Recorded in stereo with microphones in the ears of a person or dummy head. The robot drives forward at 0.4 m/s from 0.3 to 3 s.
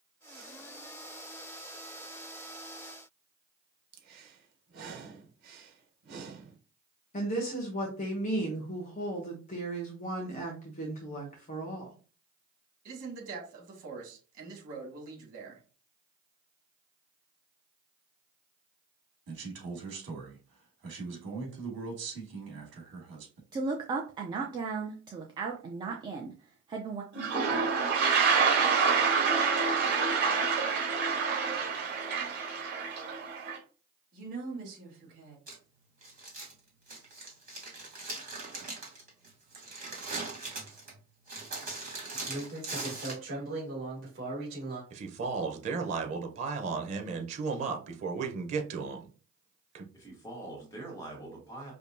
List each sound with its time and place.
3.9 s breathing: 50° right (ahead or behind), 1.0 m
7.1 s a woman speaking: 35° left (ahead or behind), 0.8 m
12.8 s a man speaking: 45° right (ahead or behind), 2 m
19.3 s a man speaking: 80° right, 2.5 m
23.5 s a woman speaking: 30° right (ahead or behind), 0.5 m
27.1 s a toilet flushing: 55° right (ahead or behind), 2 m
34.1 s a woman speaking: 50° right (ahead or behind), 2.5 m
35.5 s crumpling: 50° right (ahead or behind), 1.4 m
42.1 s a man speaking: 70° right (ahead or behind), 2.5 m
44.9 s a man speaking: 35° right (ahead or behind), 0.8 m
49.9 s a man speaking: 10° left (ahead or behind), 1.2 m